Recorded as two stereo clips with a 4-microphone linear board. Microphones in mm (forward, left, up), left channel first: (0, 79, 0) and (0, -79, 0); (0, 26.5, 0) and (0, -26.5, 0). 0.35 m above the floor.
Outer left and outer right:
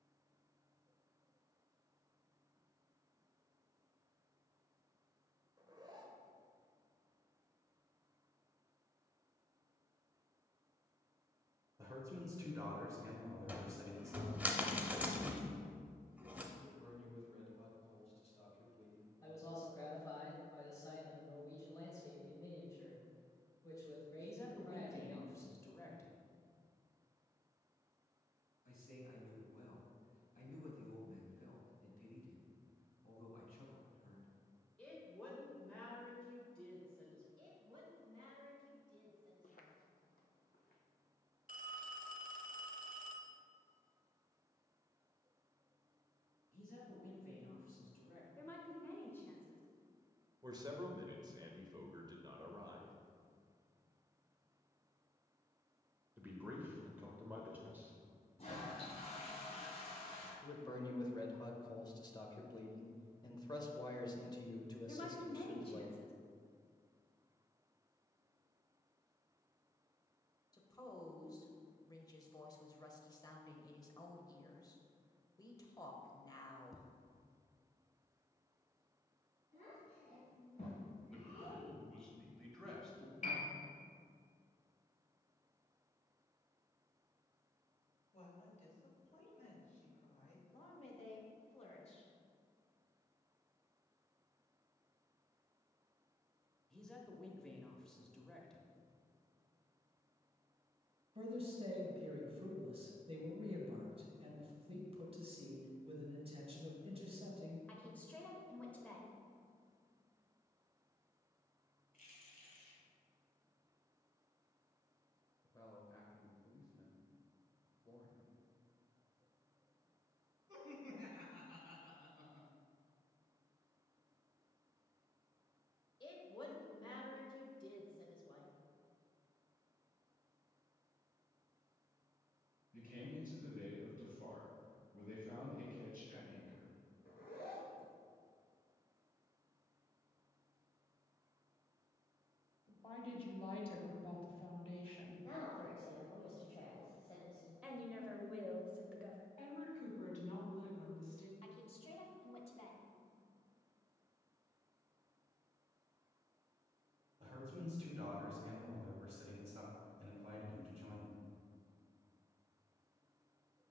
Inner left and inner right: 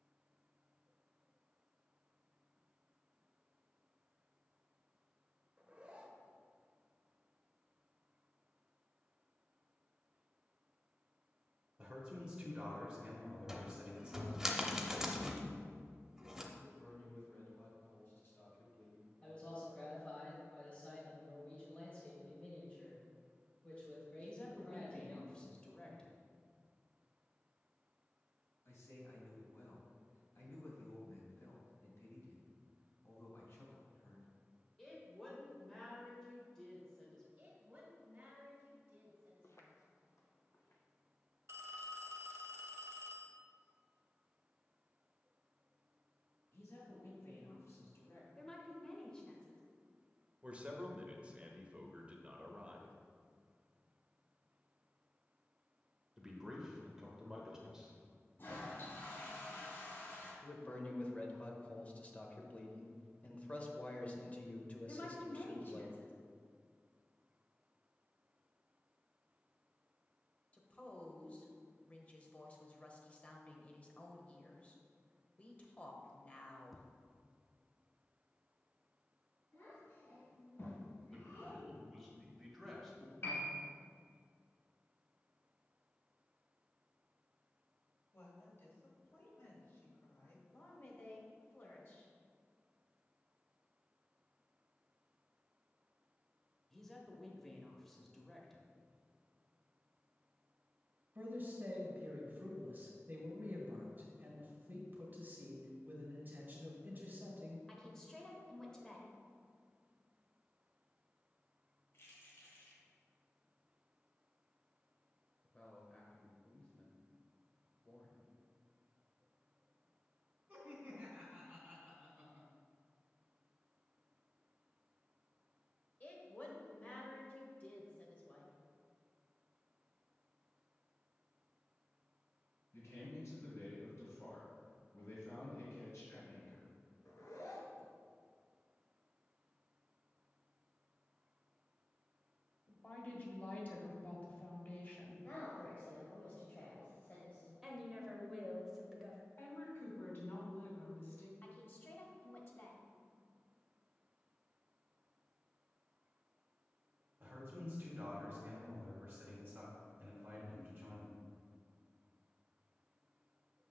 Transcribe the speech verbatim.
The herdsman's two daughters and the mother were sitting beside him. Were you with Randy by the polls to stop your bleeding? I was also gratified by the sight of the Norwegian landscape in miniature, which with great These propriety... Dane Alfredson's directing. I say I knew it well. I knew what the old man felt and pitied him, although I chuckled at her. It wouldn't matter if you did, said his wife. It wouldn't matter if you did, said his wife. He's had the wind Dane Alfredson's direct. There might be many chances. For several minutes, Andy Foger did not arrive. To be brief and cover my business. He would burn you with red hot coals to stop your bleeding, and thrust wires into you to assist you through the way. Suppose Ringe's voice was rusty sounding in his own ears. We talk now. The girl was neatly dressed. What a disappointment, she cried. Long may they flourish. He's at the wind vane offices directing. Further stay appearing fruitless, they were re-embarked, and the fleet put to sea with an intention of intercepting... I came straight up and went to bed. A fellow acting policeman for him. It wouldn't matter if you did, said his wife. They came into the bay of Jafar, where they found a ketch at anchor. Why did you lie to her about the Foundation? Now, for example, Mister Travis, said Missus And you never will, said the governor. Edward Cooper did not live on the state. I came straight up and went to bed. The herdsman's two daughters and the mother were sitting beside him and invited him to join them.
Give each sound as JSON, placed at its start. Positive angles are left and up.
{"t": 5.6, "sound": "a zipper", "side_deg": -25, "distance_m": 0.8}
{"t": 11.8, "sound": "a man speaking", "side_deg": -20, "distance_m": 1.3}
{"t": 13.5, "sound": "a cupboard door", "side_deg": -10, "distance_m": 0.8}
{"t": 16.5, "sound": "a man speaking", "side_deg": 40, "distance_m": 2.5}
{"t": 19.2, "sound": "a man speaking", "side_deg": 25, "distance_m": 1.8}
{"t": 24.2, "sound": "a man speaking", "side_deg": 20, "distance_m": 1.1}
{"t": 28.6, "sound": "a man speaking", "side_deg": 60, "distance_m": 2.5}
{"t": 34.8, "sound": "a woman speaking", "side_deg": 5, "distance_m": 1.5}
{"t": 37.4, "sound": "a woman speaking", "side_deg": -30, "distance_m": 1.7}
{"t": 39.4, "sound": "footsteps", "side_deg": 55, "distance_m": 0.6}
{"t": 41.5, "sound": "a phone ringing", "side_deg": -60, "distance_m": 0.8}
{"t": 46.5, "sound": "a man speaking", "side_deg": 65, "distance_m": 3.0}
{"t": 48.4, "sound": "a woman speaking", "side_deg": 15, "distance_m": 0.9}
{"t": 50.4, "sound": "a man speaking", "side_deg": -25, "distance_m": 0.9}
{"t": 56.2, "sound": "a man speaking", "side_deg": -10, "distance_m": 1.1}
{"t": 58.4, "sound": "a toilet flushing", "side_deg": 50, "distance_m": 2.5}
{"t": 60.4, "sound": "a man speaking", "side_deg": 25, "distance_m": 0.9}
{"t": 64.9, "sound": "a woman speaking", "side_deg": 40, "distance_m": 1.5}
{"t": 70.5, "sound": "a woman speaking", "side_deg": 25, "distance_m": 1.0}
{"t": 76.7, "sound": "tapping", "side_deg": -5, "distance_m": 0.5}
{"t": 79.5, "sound": "a child speaking", "side_deg": 50, "distance_m": 2.5}
{"t": 81.1, "sound": "a man speaking", "side_deg": 5, "distance_m": 1.8}
{"t": 83.2, "sound": "a piano", "side_deg": 50, "distance_m": 2.5}
{"t": 88.1, "sound": "a woman speaking", "side_deg": 50, "distance_m": 1.9}
{"t": 90.5, "sound": "a woman speaking", "side_deg": 45, "distance_m": 1.3}
{"t": 96.7, "sound": "a man speaking", "side_deg": 5, "distance_m": 1.0}
{"t": 101.2, "sound": "a man speaking", "side_deg": -40, "distance_m": 1.8}
{"t": 107.7, "sound": "a woman speaking", "side_deg": 10, "distance_m": 1.4}
{"t": 111.9, "sound": "keys jangling", "side_deg": 60, "distance_m": 3.0}
{"t": 115.4, "sound": "a man speaking", "side_deg": 25, "distance_m": 1.0}
{"t": 120.5, "sound": "laughter", "side_deg": -30, "distance_m": 1.7}
{"t": 126.0, "sound": "a woman speaking", "side_deg": 30, "distance_m": 1.4}
{"t": 132.7, "sound": "a man speaking", "side_deg": 60, "distance_m": 3.0}
{"t": 137.1, "sound": "a zipper", "side_deg": 85, "distance_m": 1.2}
{"t": 142.7, "sound": "a woman speaking", "side_deg": 35, "distance_m": 1.6}
{"t": 145.2, "sound": "a woman speaking", "side_deg": 35, "distance_m": 2.0}
{"t": 147.6, "sound": "a woman speaking", "side_deg": -5, "distance_m": 1.1}
{"t": 149.4, "sound": "a woman speaking", "side_deg": 50, "distance_m": 2.5}
{"t": 151.4, "sound": "a woman speaking", "side_deg": 40, "distance_m": 1.4}
{"t": 157.2, "sound": "a man speaking", "side_deg": -45, "distance_m": 2.0}